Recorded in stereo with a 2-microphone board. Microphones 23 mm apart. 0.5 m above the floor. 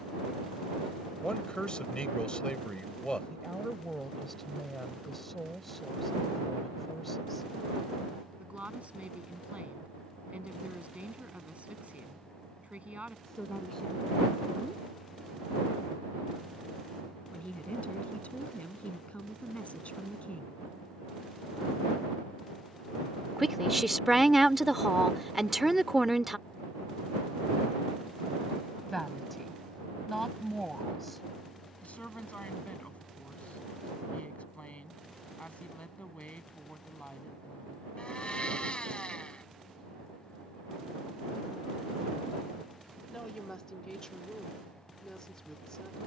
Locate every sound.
1.2 s a man speaking: 40° left (ahead or behind)
3.3 s a woman speaking: 10° left (ahead or behind)
8.4 s a woman speaking: 70° right (ahead or behind)
13.3 s a woman speaking: 25° left (ahead or behind)
17.3 s a woman speaking: 70° left (ahead or behind)
23.4 s a woman speaking: 5° right (ahead or behind)
28.9 s a woman speaking: 5° left (ahead or behind)
31.8 s a woman speaking: 75° left (ahead or behind)
38.0 s a blender: 50° left (ahead or behind)
43.1 s a woman speaking: 30° left (ahead or behind)